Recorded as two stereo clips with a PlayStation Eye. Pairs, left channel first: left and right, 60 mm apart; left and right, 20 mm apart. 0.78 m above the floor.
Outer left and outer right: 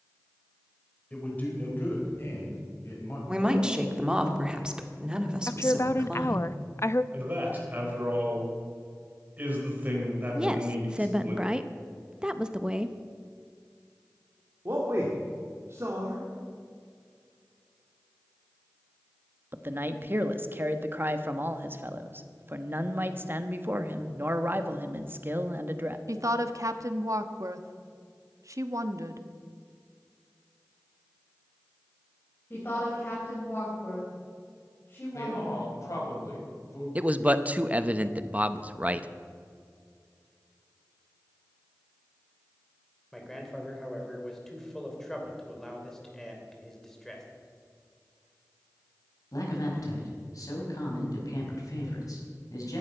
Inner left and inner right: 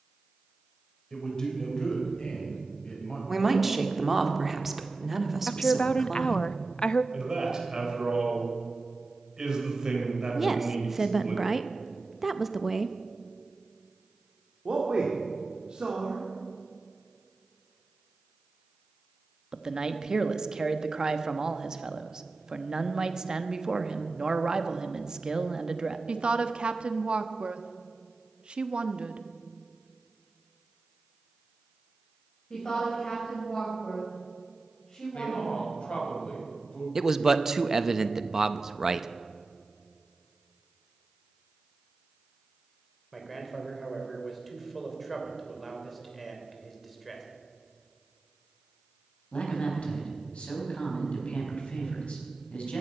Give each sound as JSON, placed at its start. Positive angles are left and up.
{"t": 1.1, "sound": "a man speaking", "side_deg": 20, "distance_m": 4.0}
{"t": 3.3, "sound": "a woman speaking", "side_deg": -15, "distance_m": 1.6}
{"t": 5.5, "sound": "a woman speaking", "side_deg": 45, "distance_m": 0.6}
{"t": 7.1, "sound": "a man speaking", "side_deg": -30, "distance_m": 4.0}
{"t": 10.3, "sound": "a woman speaking", "side_deg": -15, "distance_m": 0.7}
{"t": 14.7, "sound": "a man speaking", "side_deg": -45, "distance_m": 2.0}
{"t": 19.5, "sound": "a man speaking", "side_deg": -35, "distance_m": 1.0}
{"t": 26.1, "sound": "a woman speaking", "side_deg": -60, "distance_m": 1.0}
{"t": 32.5, "sound": "a woman speaking", "side_deg": 35, "distance_m": 5.0}
{"t": 35.1, "sound": "a man speaking", "side_deg": 60, "distance_m": 5.0}
{"t": 37.0, "sound": "a man speaking", "side_deg": -25, "distance_m": 0.6}
{"t": 43.1, "sound": "a man speaking", "side_deg": 5, "distance_m": 3.0}
{"t": 49.3, "sound": "a man speaking", "side_deg": 70, "distance_m": 5.0}